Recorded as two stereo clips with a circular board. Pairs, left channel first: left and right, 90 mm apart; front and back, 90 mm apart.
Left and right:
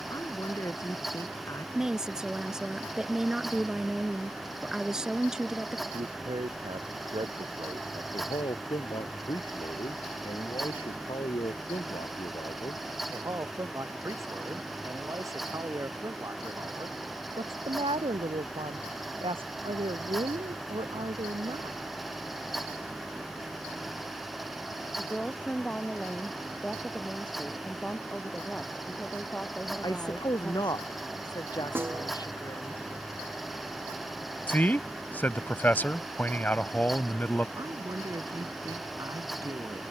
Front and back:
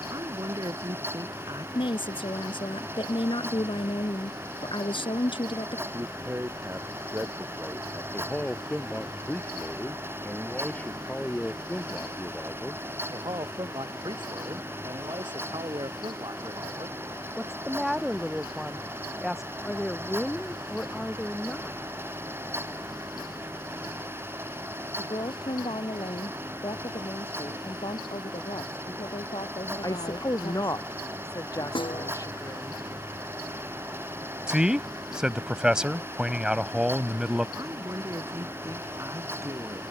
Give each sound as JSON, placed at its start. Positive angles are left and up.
{"t": 0.1, "sound": "a woman speaking", "azimuth_deg": 140}
{"t": 1.8, "sound": "a woman speaking", "azimuth_deg": -5}
{"t": 5.9, "sound": "a man speaking", "azimuth_deg": -110}
{"t": 8.1, "sound": "a man speaking", "azimuth_deg": 75}
{"t": 13.1, "sound": "a man speaking", "azimuth_deg": -145}
{"t": 17.4, "sound": "a woman speaking", "azimuth_deg": -95}
{"t": 19.6, "sound": "a woman speaking", "azimuth_deg": -80}
{"t": 25.0, "sound": "a woman speaking", "azimuth_deg": 15}
{"t": 29.8, "sound": "a woman speaking", "azimuth_deg": 50}
{"t": 31.8, "sound": "a snare drum", "azimuth_deg": -25}
{"t": 34.5, "sound": "a man speaking", "azimuth_deg": 115}
{"t": 37.6, "sound": "a woman speaking", "azimuth_deg": -130}